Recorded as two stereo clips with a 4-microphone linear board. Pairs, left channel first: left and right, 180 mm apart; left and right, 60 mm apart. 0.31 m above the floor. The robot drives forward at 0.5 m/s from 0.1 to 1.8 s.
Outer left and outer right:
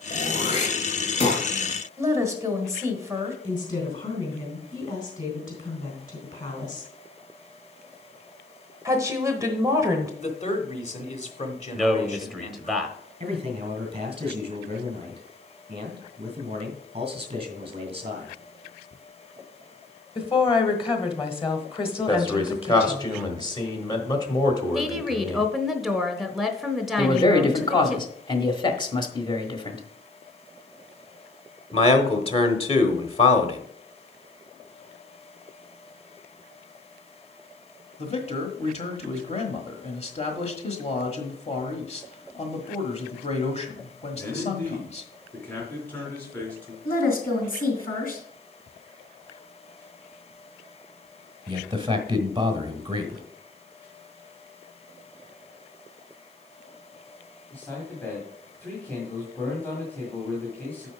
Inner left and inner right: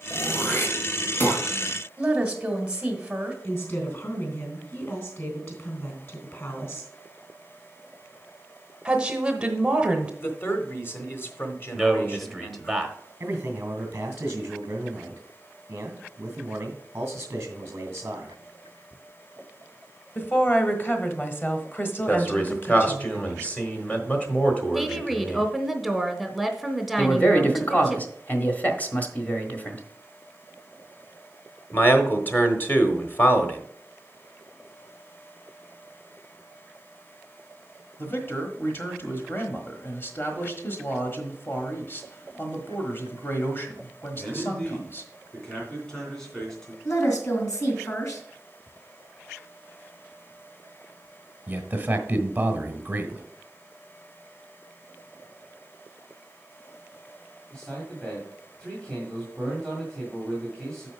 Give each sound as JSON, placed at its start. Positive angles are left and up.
{"t": 0.1, "sound": "throat clearing", "side_deg": 45, "distance_m": 1.6}
{"t": 2.0, "sound": "a woman speaking", "side_deg": -15, "distance_m": 1.5}
{"t": 3.4, "sound": "a woman speaking", "side_deg": 50, "distance_m": 3.5}
{"t": 8.8, "sound": "a woman speaking", "side_deg": -20, "distance_m": 0.9}
{"t": 10.2, "sound": "a man speaking", "side_deg": 40, "distance_m": 1.3}
{"t": 11.7, "sound": "a man speaking", "side_deg": 0, "distance_m": 1.1}
{"t": 13.2, "sound": "a man speaking", "side_deg": -35, "distance_m": 2.5}
{"t": 20.1, "sound": "a woman speaking", "side_deg": 30, "distance_m": 1.2}
{"t": 22.1, "sound": "a man speaking", "side_deg": 25, "distance_m": 1.6}
{"t": 24.7, "sound": "a woman speaking", "side_deg": 0, "distance_m": 0.9}
{"t": 27.0, "sound": "a man speaking", "side_deg": 25, "distance_m": 1.3}
{"t": 31.7, "sound": "a man speaking", "side_deg": 35, "distance_m": 1.1}
{"t": 38.0, "sound": "a man speaking", "side_deg": 35, "distance_m": 1.3}
{"t": 44.1, "sound": "a man speaking", "side_deg": 10, "distance_m": 3.0}
{"t": 46.9, "sound": "a woman speaking", "side_deg": 55, "distance_m": 3.0}
{"t": 51.5, "sound": "a man speaking", "side_deg": -25, "distance_m": 1.2}
{"t": 57.5, "sound": "a man speaking", "side_deg": 10, "distance_m": 1.8}